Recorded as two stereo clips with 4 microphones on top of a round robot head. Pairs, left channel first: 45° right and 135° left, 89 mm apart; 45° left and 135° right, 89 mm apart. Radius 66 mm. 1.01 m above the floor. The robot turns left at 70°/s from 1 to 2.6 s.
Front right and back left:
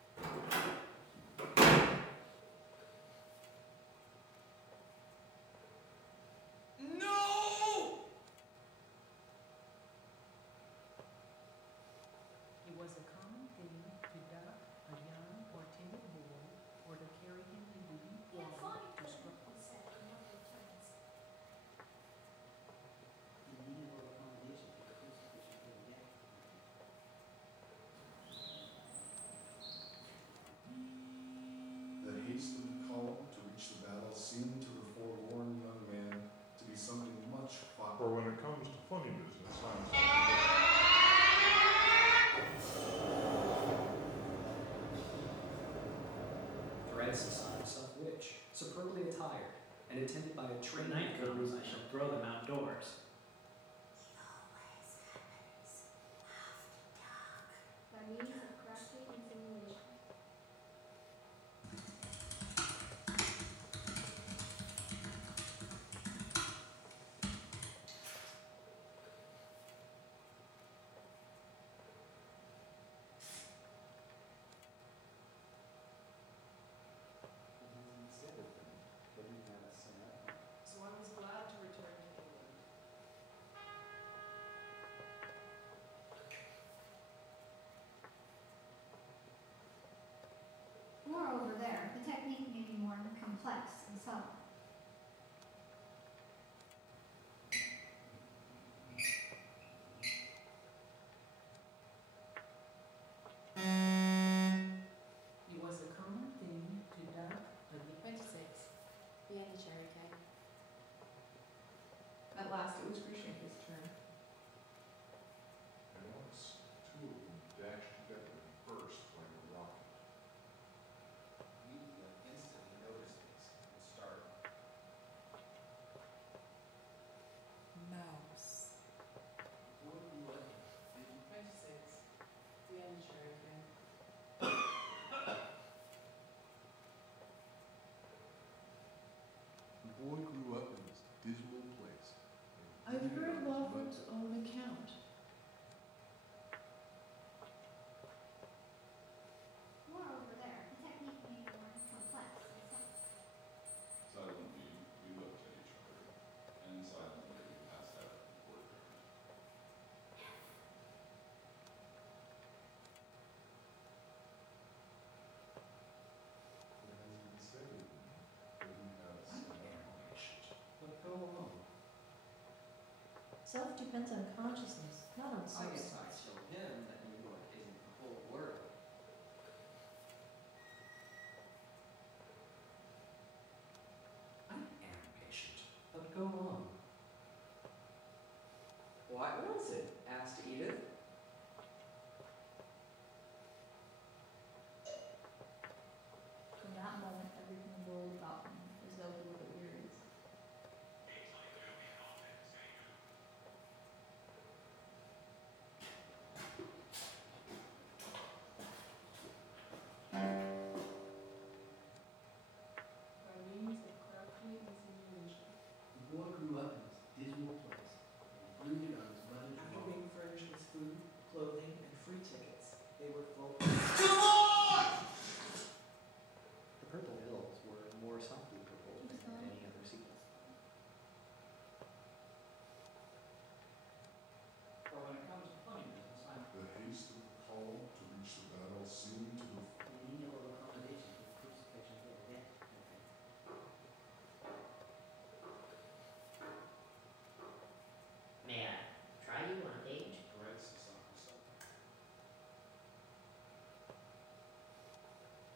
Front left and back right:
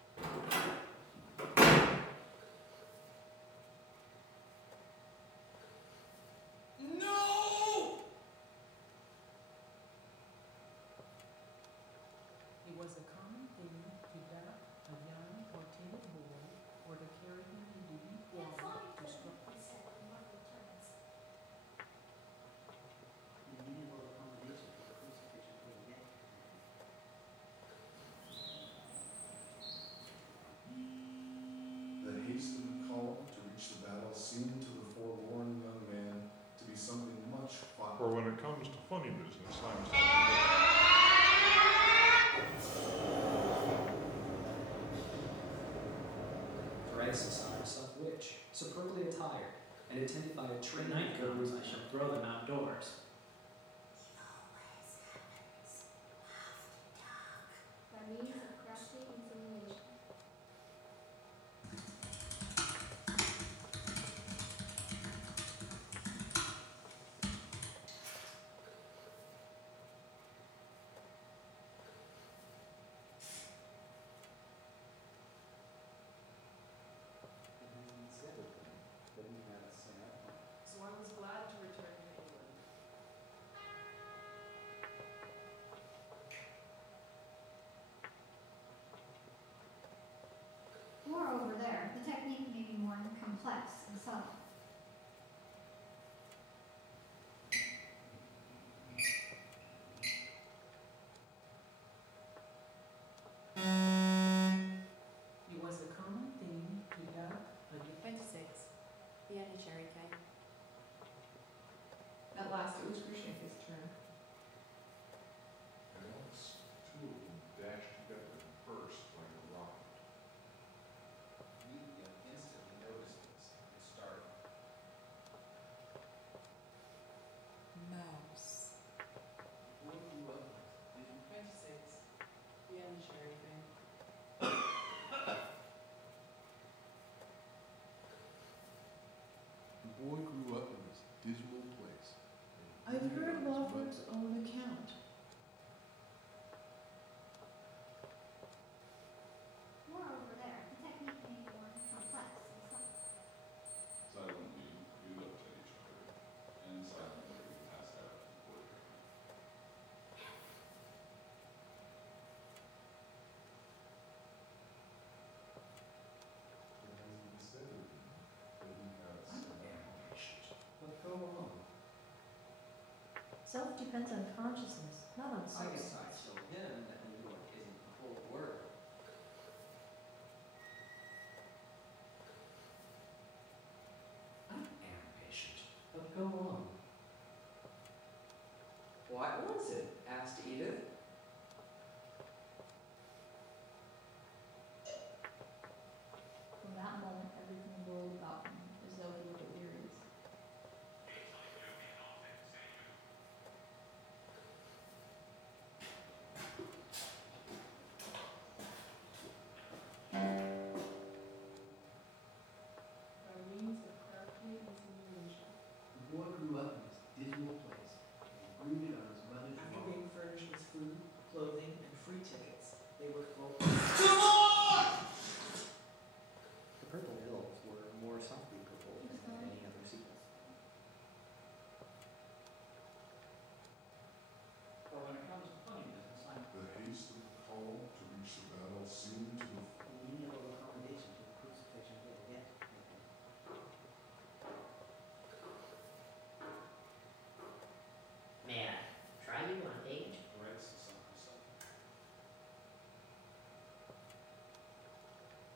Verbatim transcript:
No! It was a common thing to pick up a young or timid boy or to carry him into deep water to struck him. You need more accommodation for the crucifixion for the death. That hastened call to reach the battle seemed to the forlorn young man to be something much far. For when it comes to funny business, I'm threads the size of which, superbly attired and attended by a trained night comes, I shall throw them outdoors. It always happens after dark. By means of crafty insinuation. So I was glad to return to England. Moreover there, the technique may be more complex and subtle. It was a common thing to duck a twenty-six. Vienna cherry cake. At last it was Grushenka's turn. At once, two of them dashed together and burst like a rocket. We instantly noticed this and started. Mouse. What are you looking? twenty-six. Vienna cherry cake. The boy grew up in this dismal place. I've heard Lawford's own account. Moreover there, the technique may be more complex and subtle. Silently, we looked at each other, and silently we passed out before drinking. It has been said that we have some animations. But go on. Self depends on consciousness, not on substance. I guess I show him that New York isn't the whole world. I am patient, but go on. What was it? Asked Edith. From that moment, everything rolled about him as though he were delirious. The boy grew up in this dismal place and brooded on his mother's After mom. being furnished with food, clothing, and free tickets, they were full. Come on! The Purple Hills were more softly purple than any other sequence. For when it comes to funny business, I'm... The haste of the call to reach the battle seemed to have... The need of accommodation to the crucifixion of the dead. May I try you on a date? Threads the sun.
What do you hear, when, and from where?
0.2 s a door slam: 165° right, 0.8 m; by 2.0 s 125° left, 0.8 m
6.8 s a shout: 35° left, 0.7 m
12.6 s a woman speaking: 125° right, 0.6 m
18.3 s a woman speaking: 95° left, 1.5 m
23.5 s a man speaking: 55° right, 0.8 m
27.9 s a bird: straight behind, 0.7 m
30.6 s a phone buzzing: 125° left, 0.8 m
32.0 s a man speaking: straight behind, 1.7 m
38.0 s a man speaking: 55° right, 0.7 m
39.4 s an alarm: 145° left, 2 m
42.3 s a sliding door: 160° right, 1.4 m
46.9 s a man speaking: 160° right, 1.1 m
50.8 s a man speaking: 115° right, 0.9 m
53.9 s whispering: 165° right, 1.5 m
57.9 s a woman speaking: 130° left, 1.7 m
61.6 s typing on a keyboard: straight ahead, 0.7 m
67.9 s crumpling: 165° left, 1.3 m
73.2 s tape being pulled: 55° left, 0.9 m
77.6 s a man speaking: 165° left, 1.4 m
80.7 s a woman speaking: 155° left, 0.9 m
83.3 s a trumpet: 95° right, 1.1 m
86.3 s a finger snap: 100° left, 1.2 m
91.0 s a woman speaking: 175° right, 1.6 m
96.9 s a squeak: 135° right, 1.2 m
103.6 s an alarm: 165° right, 1.9 m
105.5 s a woman speaking: 175° left, 1.0 m
108.0 s a woman speaking: 75° right, 0.6 m
112.3 s a woman speaking: 145° right, 1.7 m
115.9 s a man speaking: 155° left, 2 m
121.6 s a man speaking: 165° right, 1.6 m
127.7 s a woman speaking: 20° left, 0.5 m
129.7 s a man speaking: 160° right, 1.6 m
131.3 s a woman speaking: 135° left, 2 m
134.4 s a cough: 165° left, 0.9 m
139.8 s a man speaking: 170° right, 0.5 m
142.9 s a woman speaking: 120° right, 0.7 m
149.9 s a woman speaking: 165° left, 1.4 m
151.8 s an alarm clock: 160° right, 1.9 m
154.1 s a man speaking: 120° left, 1.8 m
160.1 s whispering: 165° left, 0.9 m
166.8 s a man speaking: 95° left, 1.6 m
169.3 s a man speaking: 145° left, 2 m
173.5 s a woman speaking: 155° left, 0.7 m
175.5 s a woman speaking: 100° left, 1.4 m
180.5 s a squeak: 145° left, 1.9 m
184.5 s a man speaking: 75° left, 1.6 m
189.1 s a woman speaking: 130° left, 1.7 m
194.8 s a cowbell: 160° right, 2 m
196.6 s a woman speaking: 150° right, 0.6 m
201.1 s whispering: 110° left, 1.2 m
205.8 s footsteps: 60° right, 1.2 m; by 210.9 s 165° right, 2.5 m
210.1 s a guitar: 160° right, 2 m
213.2 s a woman speaking: 110° left, 1.2 m
215.9 s a man speaking: 155° left, 1.5 m
219.6 s a woman speaking: straight behind, 1.7 m
223.6 s a shout: 125° right, 1.1 m
226.8 s a man speaking: 105° right, 0.7 m
229.0 s a woman speaking: 90° left, 1.3 m
234.9 s a man speaking: 165° right, 2 m
236.5 s a man speaking: 115° left, 1.7 m
239.9 s a man speaking: straight behind, 0.8 m
243.5 s a snare drum: 120° left, 1.5 m
248.4 s a man speaking: 135° left, 2 m
250.3 s a man speaking: 145° right, 1.3 m
251.6 s typing on a keyboard: 130° right, 0.7 m